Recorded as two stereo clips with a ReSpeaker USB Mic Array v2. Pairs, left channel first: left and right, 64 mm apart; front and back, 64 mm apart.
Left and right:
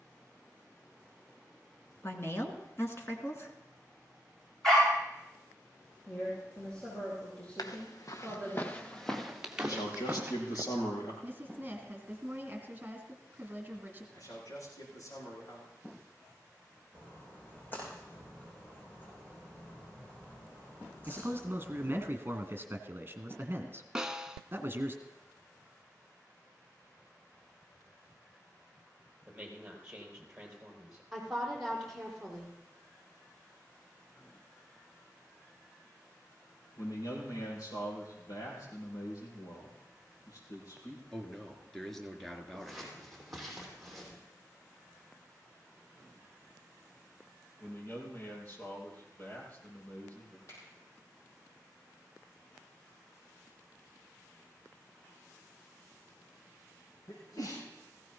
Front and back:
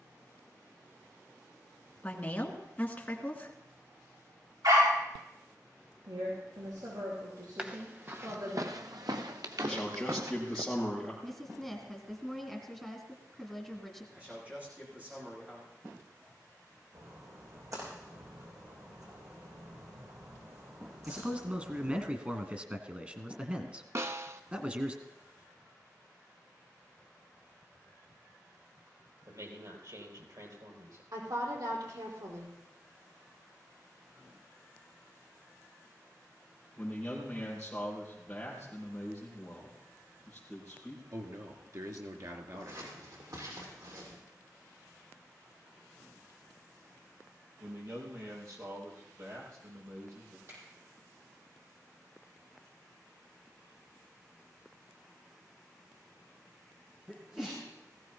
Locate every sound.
2.0 s a woman speaking: 60° left, 2.5 m
4.6 s a dog barking: 170° left, 9.5 m
6.1 s a woman speaking: 160° left, 6.5 m
7.6 s footsteps: 105° left, 2 m; by 10.6 s 150° right, 3 m
9.6 s a man speaking: 85° left, 7 m
11.2 s a woman speaking: 90° right, 1.6 m
14.1 s a man speaking: 115° left, 9 m
16.9 s a splash: 150° left, 6.5 m
21.1 s a man speaking: 120° right, 1.6 m
23.9 s a snare drum: 165° right, 0.7 m
29.3 s a man speaking: 170° right, 5 m
31.1 s a woman speaking: straight behind, 6.5 m
36.8 s a man speaking: 80° left, 5.5 m
41.1 s a man speaking: 175° left, 2.5 m
42.5 s scissors: straight behind, 5.5 m
47.6 s a man speaking: 140° left, 6 m
50.5 s a finger snap: 135° left, 7.5 m
57.1 s a sneeze: 95° left, 7 m